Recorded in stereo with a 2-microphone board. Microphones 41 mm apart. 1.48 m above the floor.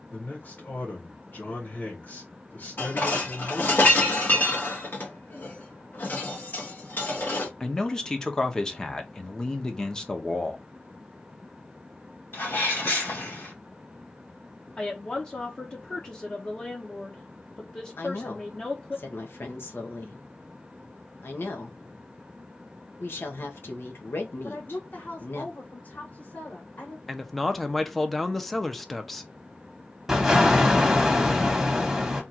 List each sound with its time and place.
0.1 s a man speaking: 65° left (ahead or behind), 1.4 m
2.8 s dishes clattering: 65° left (ahead or behind), 1.4 m
7.6 s a man speaking: 15° left (ahead or behind), 0.8 m
12.3 s a sneeze: 80° left, 2.5 m
14.8 s a woman speaking: 30° left (ahead or behind), 0.9 m
18.0 s a woman speaking: 70° left (ahead or behind), 1.1 m
24.4 s a woman speaking: 55° left (ahead or behind), 1.8 m
27.1 s a man speaking: 5° left (ahead or behind), 0.7 m
30.1 s an explosion: 5° right (ahead or behind), 1.1 m